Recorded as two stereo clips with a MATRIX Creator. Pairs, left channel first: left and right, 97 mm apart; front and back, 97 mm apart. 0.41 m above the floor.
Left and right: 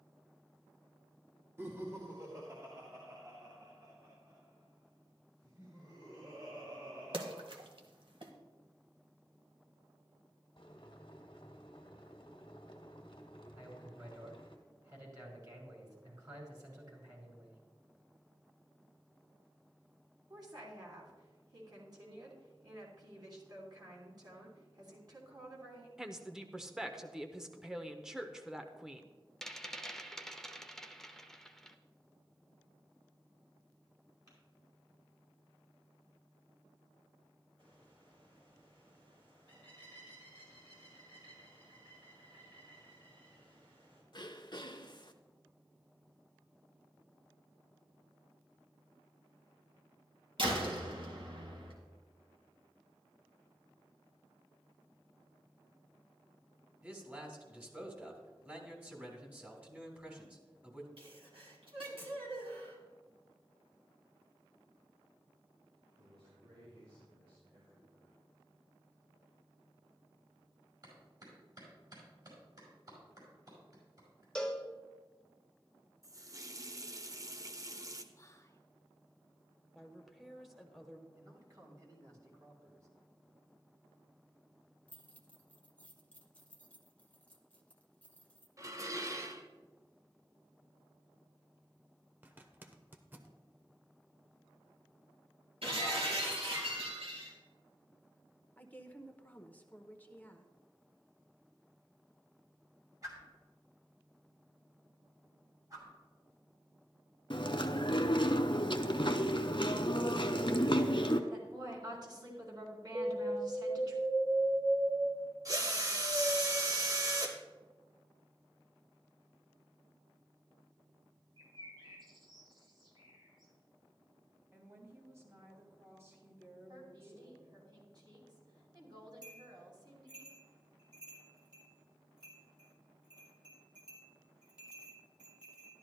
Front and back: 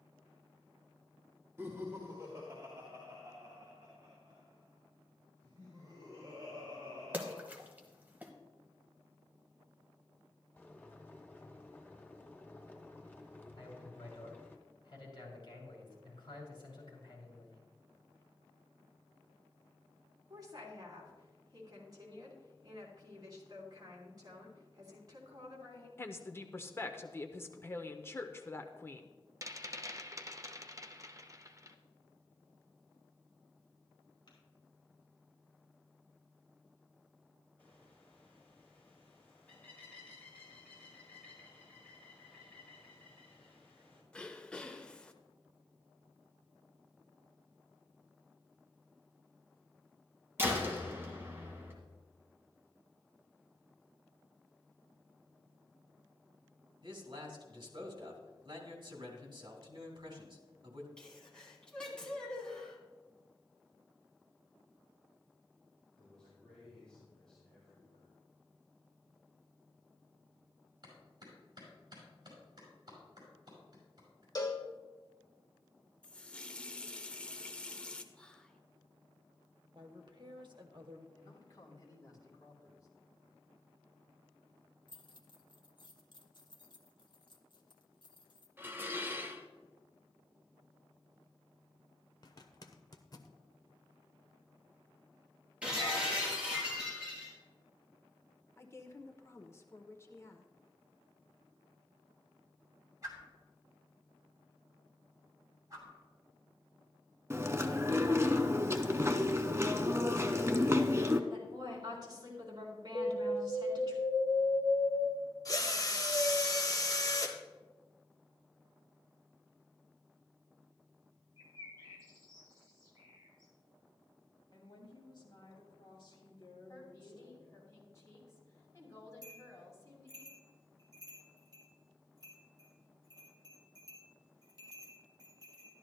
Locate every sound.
1.6 s laughter: 135° right, 1.2 m; by 7.3 s 130° right, 6 m
7.1 s a splash: 110° right, 1.3 m
10.6 s boiling: 70° left, 1.5 m
13.6 s a man speaking: 40° right, 5 m
20.3 s a woman speaking: 130° right, 3 m
26.0 s a woman speaking: 10° right, 0.8 m
29.4 s a rattle: 170° left, 0.6 m
34.3 s tapping: 40° right, 5 m
37.6 s a bird: 70° right, 3.5 m
44.1 s throat clearing: 75° left, 0.7 m
50.4 s a door slam: 115° right, 1.9 m
56.8 s a man speaking: 160° right, 2.5 m
61.0 s a sneeze: 80° right, 3 m
66.0 s a man speaking: 80° right, 3 m
70.8 s a clap: 135° right, 5 m
74.3 s a cowbell: 15° left, 1.4 m
76.0 s a running tap: 70° right, 0.7 m
78.1 s whispering: 75° left, 0.9 m
79.8 s a woman speaking: straight behind, 1.2 m
81.2 s a man speaking: 45° right, 2.5 m
84.9 s keys jangling: 15° left, 1.0 m
88.6 s dishes clattering: 125° right, 0.7 m
92.2 s a zipper: 25° right, 0.8 m
95.6 s breaking glass: 100° right, 4.5 m
98.6 s a woman speaking: 35° left, 0.9 m
103.0 s a whoosh: 135° right, 2.5 m
107.3 s chewing: 120° left, 0.7 m
111.3 s a woman speaking: 135° right, 3.5 m
113.0 s an alarm: 25° right, 1.4 m
115.5 s a drill: 45° right, 1.2 m
121.4 s a bird: 125° right, 2.5 m
124.5 s a woman speaking: 30° right, 2.5 m
126.7 s a woman speaking: 55° right, 3.5 m
129.2 s a bell: 130° right, 3 m